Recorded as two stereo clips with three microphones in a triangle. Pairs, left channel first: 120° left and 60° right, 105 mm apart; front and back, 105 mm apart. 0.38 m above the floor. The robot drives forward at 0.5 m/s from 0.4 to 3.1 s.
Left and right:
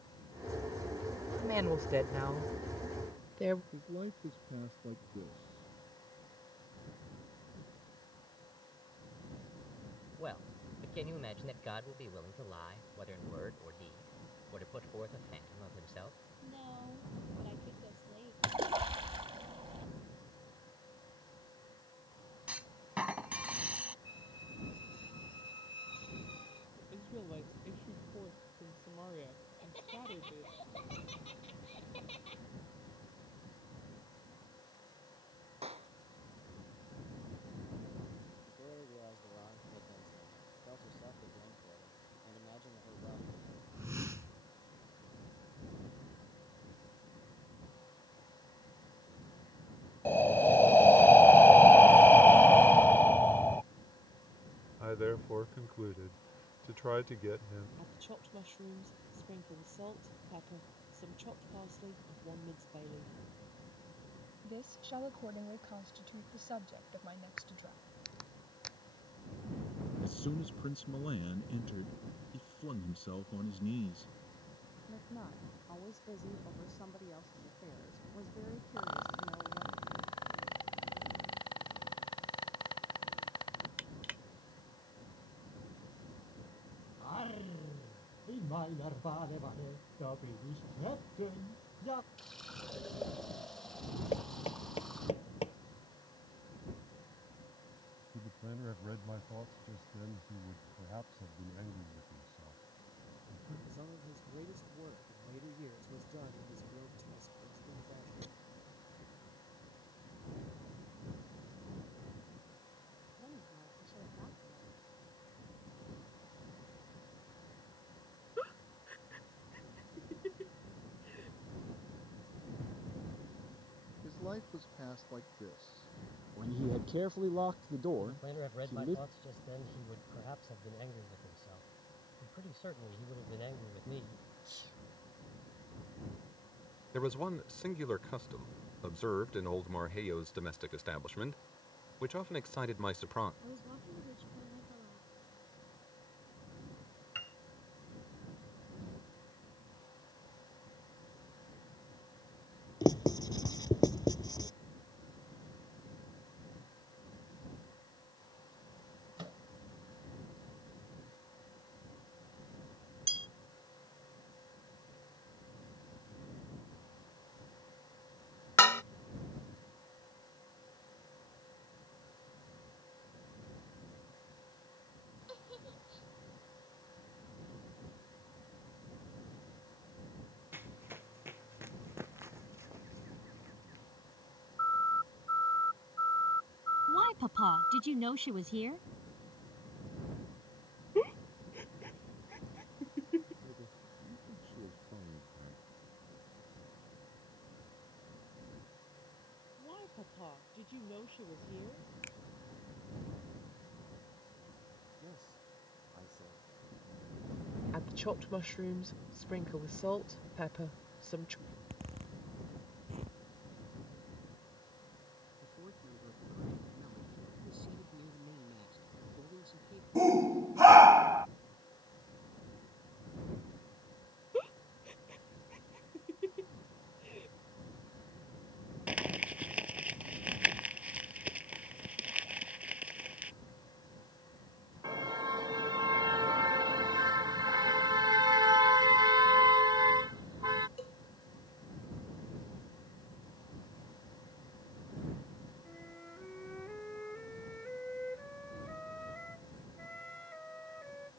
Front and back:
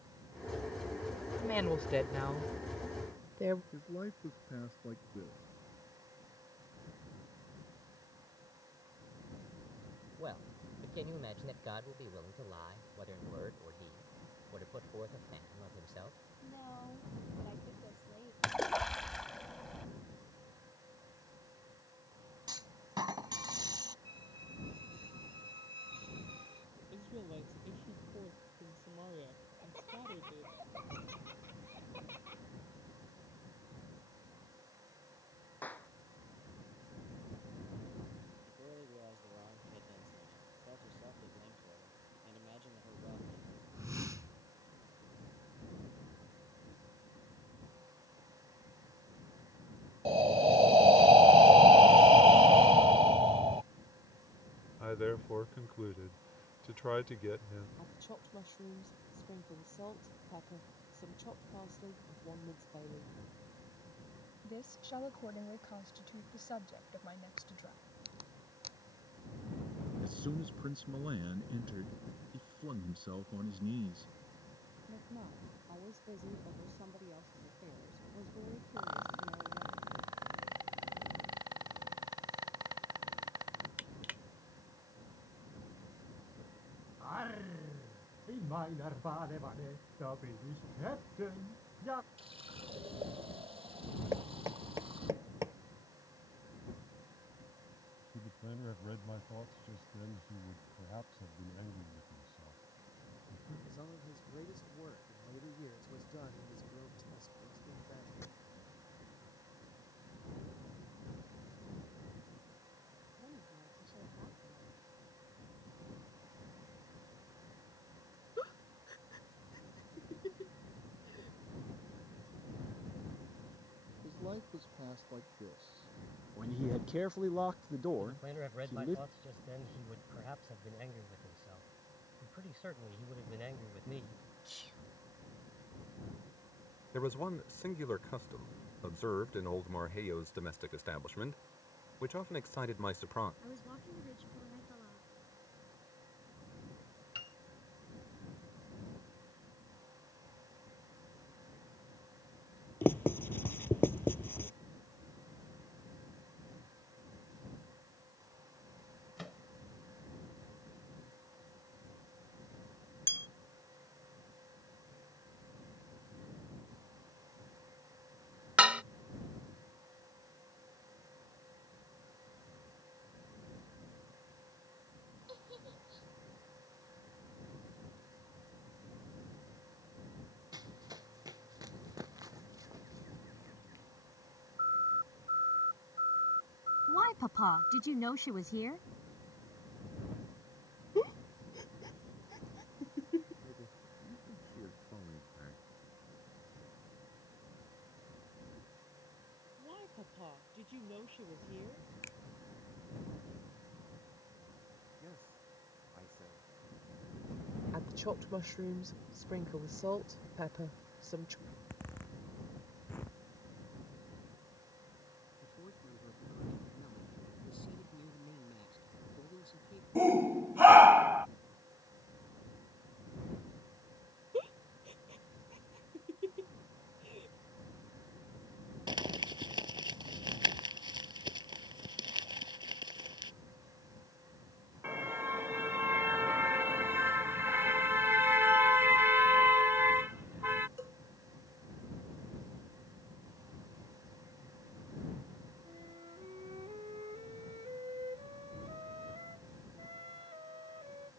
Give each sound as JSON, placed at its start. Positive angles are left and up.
{"t": 1.4, "sound": "a woman speaking", "azimuth_deg": -45}
{"t": 3.7, "sound": "a man speaking", "azimuth_deg": -65}
{"t": 10.2, "sound": "a man speaking", "azimuth_deg": -165}
{"t": 16.4, "sound": "a woman speaking", "azimuth_deg": -65}
{"t": 18.4, "sound": "a splash", "azimuth_deg": -85}
{"t": 22.5, "sound": "a clunk", "azimuth_deg": -135}
{"t": 24.1, "sound": "a squeak", "azimuth_deg": 150}
{"t": 26.8, "sound": "a woman speaking", "azimuth_deg": -165}
{"t": 29.6, "sound": "laughter", "azimuth_deg": 115}
{"t": 35.6, "sound": "a clap", "azimuth_deg": -75}
{"t": 38.5, "sound": "a man speaking", "azimuth_deg": 170}
{"t": 43.7, "sound": "a whoosh", "azimuth_deg": -120}
{"t": 50.0, "sound": "breathing", "azimuth_deg": -175}
{"t": 54.8, "sound": "a man speaking", "azimuth_deg": -60}
{"t": 57.8, "sound": "a woman speaking", "azimuth_deg": -55}
{"t": 64.4, "sound": "a woman speaking", "azimuth_deg": -35}
{"t": 67.4, "sound": "a crack", "azimuth_deg": -160}
{"t": 70.0, "sound": "a man speaking", "azimuth_deg": 140}
{"t": 74.9, "sound": "a woman speaking", "azimuth_deg": 180}
{"t": 78.8, "sound": "a rattle", "azimuth_deg": 140}
{"t": 83.8, "sound": "crushing", "azimuth_deg": -120}
{"t": 87.0, "sound": "singing", "azimuth_deg": 105}
{"t": 92.2, "sound": "a running tap", "azimuth_deg": -155}
{"t": 94.1, "sound": "knocking", "azimuth_deg": 115}
{"t": 98.1, "sound": "a man speaking", "azimuth_deg": -20}
{"t": 103.7, "sound": "a man speaking", "azimuth_deg": -45}
{"t": 108.2, "sound": "chopping", "azimuth_deg": -65}
{"t": 113.2, "sound": "a woman speaking", "azimuth_deg": -145}
{"t": 118.4, "sound": "a giggle", "azimuth_deg": 45}
{"t": 124.0, "sound": "a man speaking", "azimuth_deg": -160}
{"t": 126.4, "sound": "a man speaking", "azimuth_deg": -100}
{"t": 128.0, "sound": "a man speaking", "azimuth_deg": 105}
{"t": 134.4, "sound": "whispering", "azimuth_deg": -90}
{"t": 136.9, "sound": "a man speaking", "azimuth_deg": 45}
{"t": 143.4, "sound": "a woman speaking", "azimuth_deg": -90}
{"t": 147.2, "sound": "a piano", "azimuth_deg": -175}
{"t": 152.8, "sound": "writing", "azimuth_deg": 70}
{"t": 159.2, "sound": "a microwave", "azimuth_deg": -90}
{"t": 163.1, "sound": "a bell", "azimuth_deg": -65}
{"t": 168.6, "sound": "dishes clattering", "azimuth_deg": 125}
{"t": 175.3, "sound": "a giggle", "azimuth_deg": -140}
{"t": 180.5, "sound": "running footsteps", "azimuth_deg": -130}
{"t": 184.6, "sound": "a siren", "azimuth_deg": -175}
{"t": 186.9, "sound": "a woman speaking", "azimuth_deg": -60}
{"t": 190.9, "sound": "a giggle", "azimuth_deg": 50}
{"t": 193.4, "sound": "a man speaking", "azimuth_deg": -65}
{"t": 199.6, "sound": "a woman speaking", "azimuth_deg": 155}
{"t": 202.0, "sound": "a finger snap", "azimuth_deg": 55}
{"t": 205.0, "sound": "a man speaking", "azimuth_deg": -110}
{"t": 207.7, "sound": "a woman speaking", "azimuth_deg": -165}
{"t": 211.5, "sound": "a zipper", "azimuth_deg": -70}
{"t": 215.4, "sound": "a man speaking", "azimuth_deg": -30}
{"t": 219.9, "sound": "a shout", "azimuth_deg": -115}
{"t": 224.3, "sound": "a giggle", "azimuth_deg": -160}
{"t": 228.9, "sound": "crumpling", "azimuth_deg": -135}
{"t": 234.8, "sound": "a car horn", "azimuth_deg": -110}
{"t": 240.8, "sound": "a cowbell", "azimuth_deg": 115}
{"t": 245.7, "sound": "a flute", "azimuth_deg": -160}